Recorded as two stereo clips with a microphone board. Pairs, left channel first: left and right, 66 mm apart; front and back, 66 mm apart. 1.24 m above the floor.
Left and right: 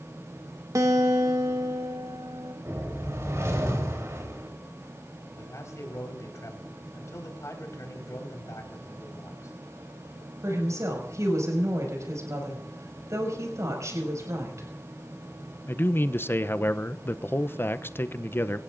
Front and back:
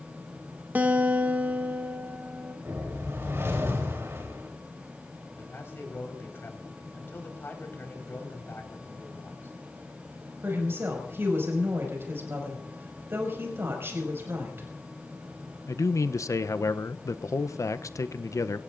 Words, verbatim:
As they rode, they trembled, until the tide returning drove them backward to the rocks. For himself, he was annoyed at his mother, though he thought she was right. I do mean to say, however, that the whole facts taken together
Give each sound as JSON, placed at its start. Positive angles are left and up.
{"t": 0.8, "sound": "a guitar", "azimuth_deg": -120, "distance_m": 2.0}
{"t": 2.6, "sound": "a whoosh", "azimuth_deg": -130, "distance_m": 3.5}
{"t": 5.4, "sound": "a man speaking", "azimuth_deg": 50, "distance_m": 4.0}
{"t": 10.4, "sound": "a woman speaking", "azimuth_deg": -130, "distance_m": 5.5}
{"t": 15.7, "sound": "a man speaking", "azimuth_deg": 30, "distance_m": 0.6}